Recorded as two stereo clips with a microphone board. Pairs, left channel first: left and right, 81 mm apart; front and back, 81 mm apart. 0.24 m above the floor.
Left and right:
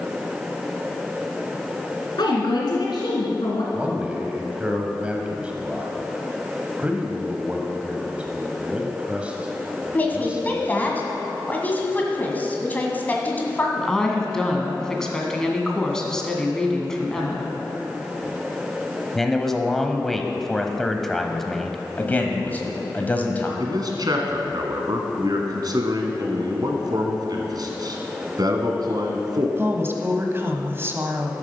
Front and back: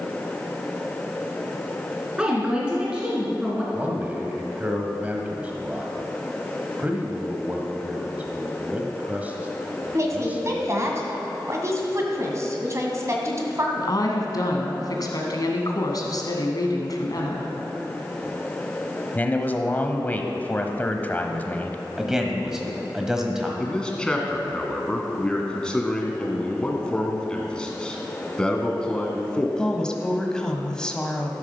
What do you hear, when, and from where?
2.2 s a woman speaking: 105° left, 2.5 m
3.7 s a man speaking: 140° right, 1.2 m
9.9 s a woman speaking: 150° left, 2.0 m
13.8 s a woman speaking: 10° left, 1.9 m
19.1 s a man speaking: 10° left, 0.9 m
22.0 s a man speaking: 105° left, 1.4 m
23.6 s a man speaking: 80° right, 1.7 m
29.6 s a woman speaking: 75° right, 1.2 m